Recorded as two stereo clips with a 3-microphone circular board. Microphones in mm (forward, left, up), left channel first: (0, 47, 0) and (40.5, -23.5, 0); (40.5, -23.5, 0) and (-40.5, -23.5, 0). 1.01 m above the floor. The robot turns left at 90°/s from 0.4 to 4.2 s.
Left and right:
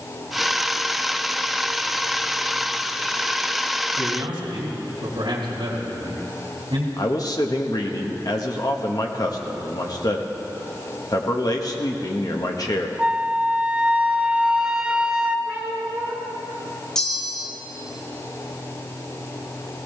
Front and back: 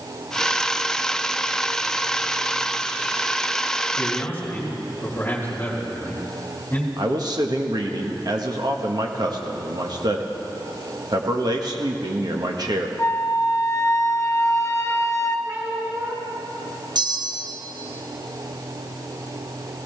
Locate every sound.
4.0 s a man speaking: 40° right, 2 m; by 6.9 s 60° right, 2 m
7.0 s a man speaking: 150° left, 1.4 m
13.0 s a flute: 10° left, 0.8 m
15.5 s a cat meowing: 125° right, 2.5 m
16.9 s a bell: 155° right, 1.0 m